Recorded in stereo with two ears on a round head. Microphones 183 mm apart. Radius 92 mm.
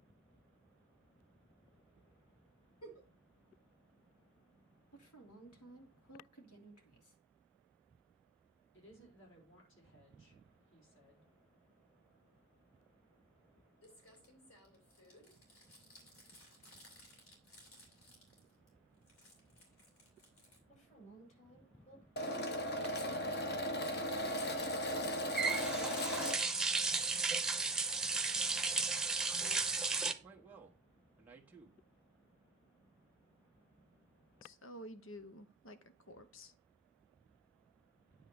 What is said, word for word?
But for a long time, Quilt could get in Trace. It isn't that I want to hedge, he said. Disgusting sound of food? But for a long time, Quilt... Quite well. And I too. So we do, like a corpse.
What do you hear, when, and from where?
2.8 s a giggle: 85° left, 3 m
4.9 s a woman speaking: 80° left, 2.5 m
8.7 s a woman speaking: 70° left (ahead or behind), 4.5 m
13.8 s crumpling: 75° left (ahead or behind), 3.5 m
20.7 s a woman speaking: 40° left (ahead or behind), 6 m
22.2 s a drill: 55° left (ahead or behind), 1.0 m
25.4 s a running tap: 5° right (ahead or behind), 0.8 m
30.2 s a man speaking: 10° right (ahead or behind), 1.3 m
34.4 s a woman speaking: 65° left (ahead or behind), 0.8 m